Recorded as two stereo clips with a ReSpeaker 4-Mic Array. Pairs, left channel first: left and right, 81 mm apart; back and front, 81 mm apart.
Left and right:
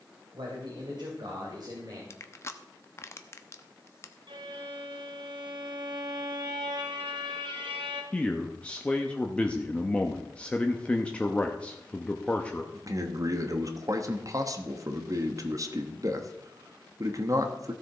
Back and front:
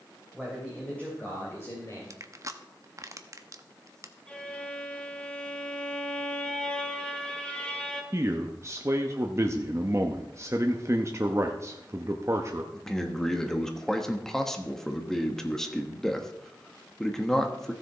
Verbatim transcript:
whether the image of God is in man. Here, slaves were busy in a moment, setting things to rights for the departure. The king agreed that it was quite impossible for the babe to escape death, but he could not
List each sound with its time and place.
0.3 s a man speaking: 95° right, 3.5 m; by 2.0 s 130° right, 3 m
2.1 s crushing: 40° left, 0.7 m
4.3 s a violin: 105° right, 1.5 m
8.1 s a man speaking: 25° left, 0.8 m
12.7 s a man speaking: 100° right, 1.1 m